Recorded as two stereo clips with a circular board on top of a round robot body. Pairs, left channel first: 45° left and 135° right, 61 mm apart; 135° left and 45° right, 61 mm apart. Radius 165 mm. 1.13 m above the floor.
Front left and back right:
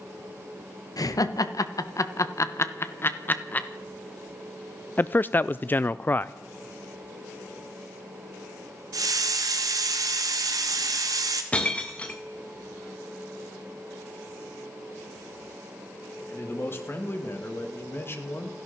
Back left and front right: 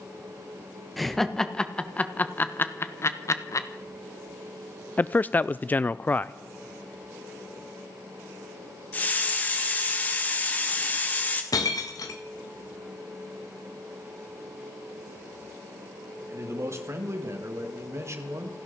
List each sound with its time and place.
1.0 s laughter: 45° left, 1.7 m; by 3.7 s 110° left, 1.7 m
5.0 s a man speaking: 85° left, 0.5 m
8.9 s a hiss: 160° right, 1.1 m
11.5 s breaking glass: 115° left, 0.6 m
16.3 s a man speaking: 5° right, 2.5 m